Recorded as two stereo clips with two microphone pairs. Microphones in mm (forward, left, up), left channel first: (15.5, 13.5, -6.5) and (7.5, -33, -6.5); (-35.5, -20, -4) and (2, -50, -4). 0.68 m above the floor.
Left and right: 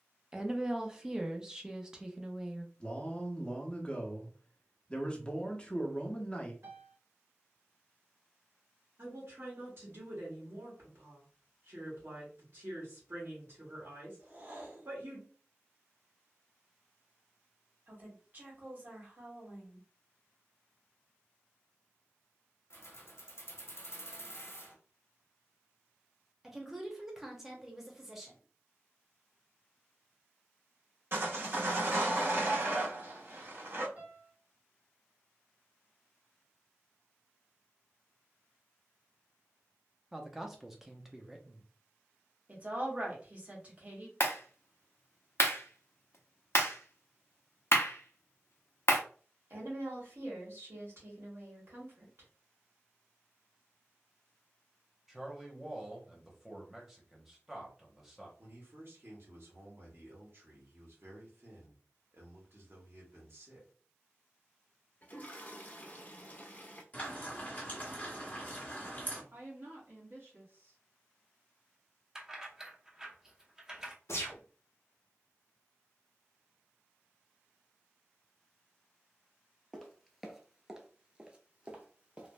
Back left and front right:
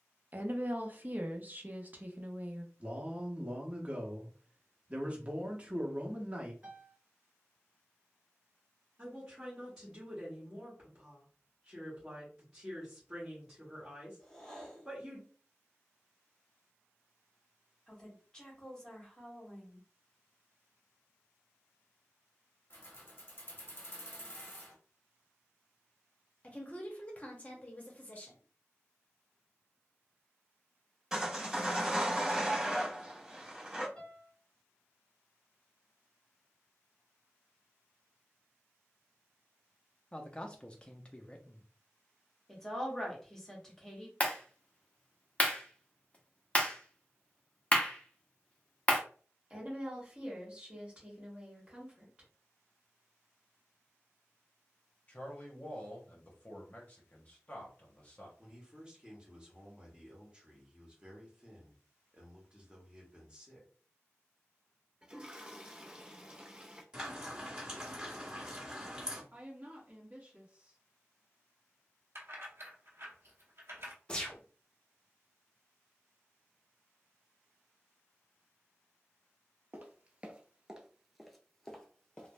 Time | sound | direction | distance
0.3 | a woman speaking | 30° right | 0.6 m
2.8 | a man speaking | 20° left | 0.8 m
6.6 | a piano | 105° right | 1.9 m
9.0 | a woman speaking | 110° right | 1.6 m
14.2 | a whoosh | 145° right | 1.0 m
17.9 | a woman speaking | 145° right | 1.5 m
22.7 | keys jangling | 100° left | 0.8 m
26.4 | a woman speaking | 175° right | 0.9 m
31.1 | sawing | 120° right | 1.8 m
34.0 | a piano | 140° right | 1.7 m
40.1 | a man speaking | 170° right | 0.5 m
42.5 | a woman speaking | 140° right | 1.0 m
44.2 | a clap | 80° left | 0.6 m
49.5 | a woman speaking | 105° right | 1.6 m
55.1 | a man speaking | straight behind | 1.0 m
58.4 | a man speaking | 110° right | 1.5 m
65.0 | a toilet flushing | 25° left | 0.7 m
66.9 | frying | 30° left | 1.2 m
69.3 | a woman speaking | 90° right | 1.7 m
72.2 | keys jangling | 20° right | 0.7 m
74.1 | a gunshot | 70° left | 0.7 m
79.7 | footsteps | straight ahead | 0.8 m